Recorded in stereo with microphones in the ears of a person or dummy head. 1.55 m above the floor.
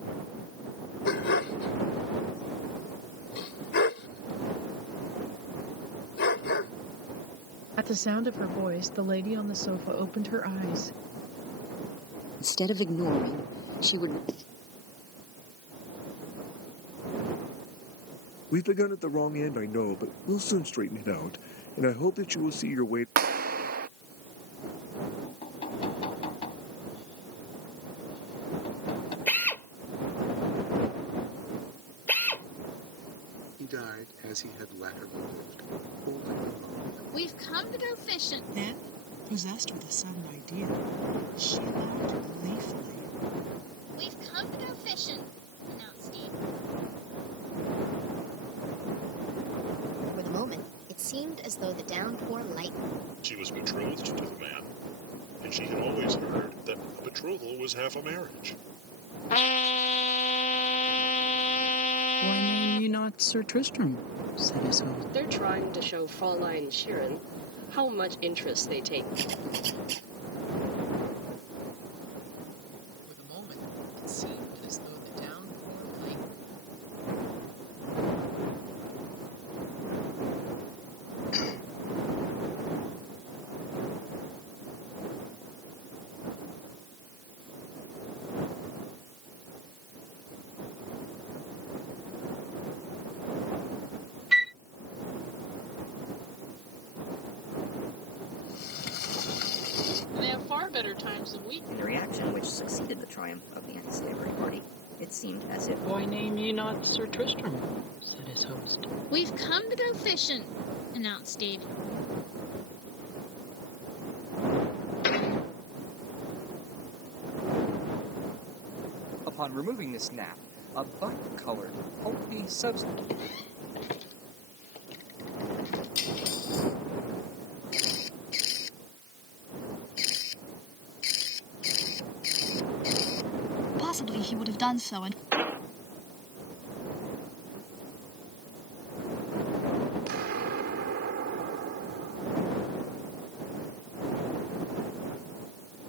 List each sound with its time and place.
1.1 s a dog barking: 60° left (ahead or behind)
7.8 s a woman speaking: 55° right (ahead or behind)
12.4 s a woman speaking: 20° left (ahead or behind)
14.3 s writing: 5° left (ahead or behind)
18.5 s a man speaking: 50° left (ahead or behind)
23.2 s a clap: 50° right (ahead or behind)
25.2 s knocking: 35° left (ahead or behind)
29.3 s a drill: 10° left (ahead or behind)
33.6 s a man speaking: 85° right
37.1 s a woman speaking: 75° left (ahead or behind)
38.5 s a woman speaking: 50° right (ahead or behind)
44.0 s a woman speaking: 75° right (ahead or behind)
50.2 s a woman speaking: 40° right (ahead or behind)
53.2 s a man speaking: 55° right (ahead or behind)
59.3 s a trumpet: 45° left (ahead or behind)
62.2 s a woman speaking: 60° left (ahead or behind)
65.1 s a woman speaking: 60° right (ahead or behind)
69.2 s a zipper: 65° right (ahead or behind)
73.1 s a woman speaking: 85° right
81.3 s a cough: 55° left (ahead or behind)
94.3 s a flute: 5° right (ahead or behind)
98.3 s a sliding door: 55° left (ahead or behind)
100.2 s a woman speaking: 30° right (ahead or behind)
101.7 s a man speaking: 50° left (ahead or behind)
105.8 s a woman speaking: 5° left (ahead or behind)
109.1 s a woman speaking: 60° left (ahead or behind)
115.0 s an explosion: 55° left (ahead or behind)
119.3 s a man speaking: 20° right (ahead or behind)
123.0 s footsteps: 35° left (ahead or behind); by 125.9 s 45° left (ahead or behind)
126.0 s cutlery clinking: 55° left (ahead or behind)
127.7 s a camera shutter: 75° left (ahead or behind)
133.8 s a woman speaking: centre (ahead or behind)
135.3 s an explosion: 10° right (ahead or behind)
140.1 s an explosion: 55° right (ahead or behind)